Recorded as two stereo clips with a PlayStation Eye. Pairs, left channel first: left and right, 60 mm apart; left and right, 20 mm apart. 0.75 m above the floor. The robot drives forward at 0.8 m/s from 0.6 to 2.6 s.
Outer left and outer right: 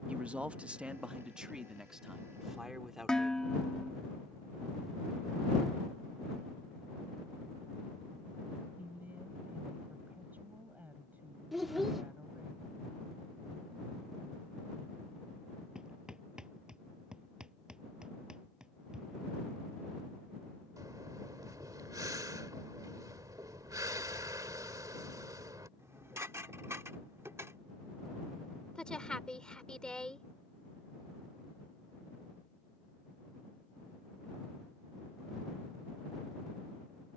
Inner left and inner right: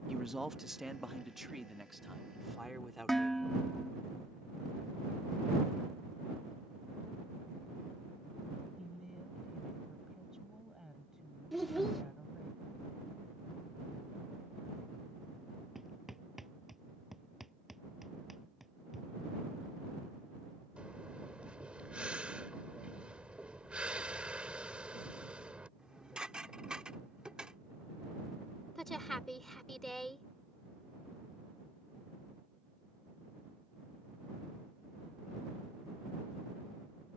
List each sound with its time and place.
0.1 s a man speaking: 20° right (ahead or behind); by 3.5 s 10° right (ahead or behind)
3.1 s dishes clattering: 10° left (ahead or behind)
8.8 s a woman speaking: 30° right (ahead or behind)
11.5 s a child speaking: centre (ahead or behind)
15.8 s hammering: 15° right (ahead or behind)
20.8 s breathing: 80° right
25.8 s dishes clattering: 50° right (ahead or behind)
28.8 s a woman speaking: 15° left (ahead or behind)